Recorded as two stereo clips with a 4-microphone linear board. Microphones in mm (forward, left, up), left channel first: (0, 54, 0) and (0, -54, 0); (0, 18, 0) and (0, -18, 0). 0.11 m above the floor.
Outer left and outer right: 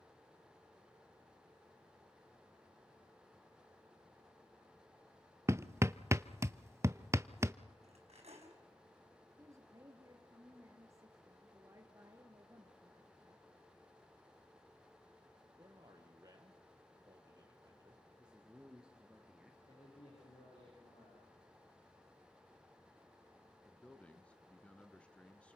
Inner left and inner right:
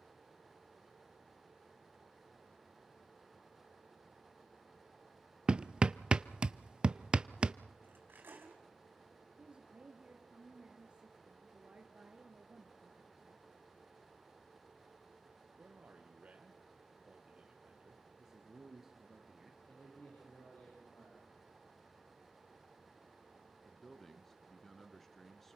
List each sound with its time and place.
5.5 s hammering: 25° right (ahead or behind), 0.6 m
7.8 s cutlery clinking: 70° right (ahead or behind), 4.5 m
9.4 s a woman speaking: 30° right (ahead or behind), 1.9 m
15.6 s a man speaking: 30° right (ahead or behind), 2.5 m
18.2 s a man speaking: 10° right (ahead or behind), 2.0 m
19.7 s a man speaking: 65° left (ahead or behind), 7.5 m
23.6 s a man speaking: 10° left (ahead or behind), 1.3 m